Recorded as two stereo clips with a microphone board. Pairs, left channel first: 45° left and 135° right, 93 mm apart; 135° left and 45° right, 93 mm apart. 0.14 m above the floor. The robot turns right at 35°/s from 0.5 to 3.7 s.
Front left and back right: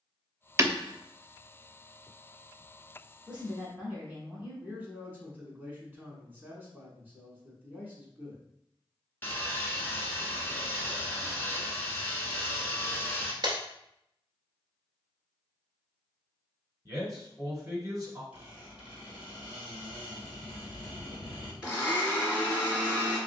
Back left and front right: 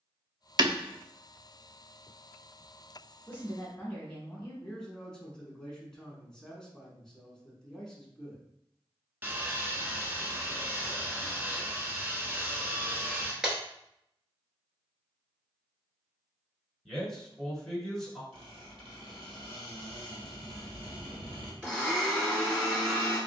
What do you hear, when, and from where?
0.6 s breaking glass: 80° right, 0.6 m; by 0.8 s 75° right, 0.6 m
3.3 s a woman speaking: 170° left, 1.1 m; by 4.7 s 175° right, 1.1 m
4.6 s a man speaking: 155° right, 1.2 m
9.2 s sawing: straight ahead, 0.8 m
13.4 s breaking glass: 125° right, 0.9 m
16.9 s a man speaking: 140° right, 1.6 m
18.3 s a squeak: 55° right, 2.0 m
21.6 s a blender: 70° right, 1.8 m